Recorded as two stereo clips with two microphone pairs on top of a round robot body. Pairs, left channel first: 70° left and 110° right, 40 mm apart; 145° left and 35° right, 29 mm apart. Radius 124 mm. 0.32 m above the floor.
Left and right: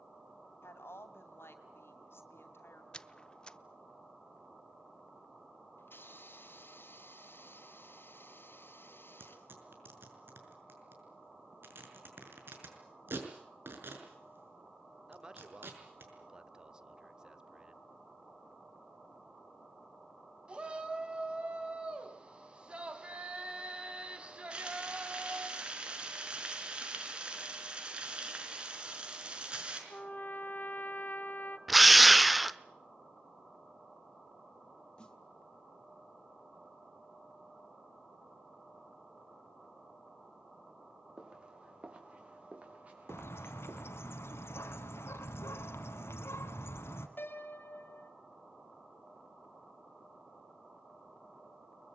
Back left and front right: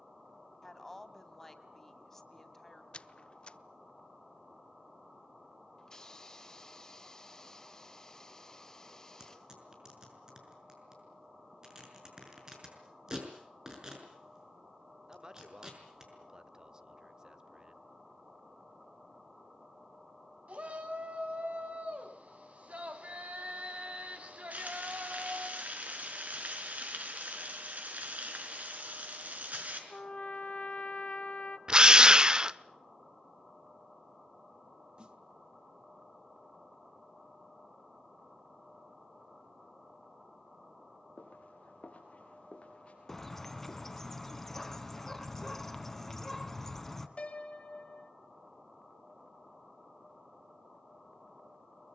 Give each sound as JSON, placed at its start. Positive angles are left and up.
{"t": 0.6, "sound": "a woman speaking", "azimuth_deg": 65, "distance_m": 2.5}
{"t": 2.9, "sound": "a squeak", "azimuth_deg": 140, "distance_m": 0.9}
{"t": 5.8, "sound": "a hiss", "azimuth_deg": 75, "distance_m": 1.7}
{"t": 9.2, "sound": "tearing paper", "azimuth_deg": -100, "distance_m": 6.0}
{"t": 15.1, "sound": "a man speaking", "azimuth_deg": -65, "distance_m": 1.4}
{"t": 20.5, "sound": "a shout", "azimuth_deg": -50, "distance_m": 4.5}
{"t": 24.5, "sound": "frying", "azimuth_deg": -45, "distance_m": 4.5}
{"t": 29.9, "sound": "a trumpet", "azimuth_deg": 110, "distance_m": 1.3}
{"t": 31.7, "sound": "a drill", "azimuth_deg": -35, "distance_m": 0.8}
{"t": 35.0, "sound": "a snare drum", "azimuth_deg": 5, "distance_m": 2.5}
{"t": 41.2, "sound": "footsteps", "azimuth_deg": -175, "distance_m": 3.5}
{"t": 43.1, "sound": "a bird", "azimuth_deg": 65, "distance_m": 1.5}
{"t": 47.2, "sound": "a piano", "azimuth_deg": 105, "distance_m": 2.5}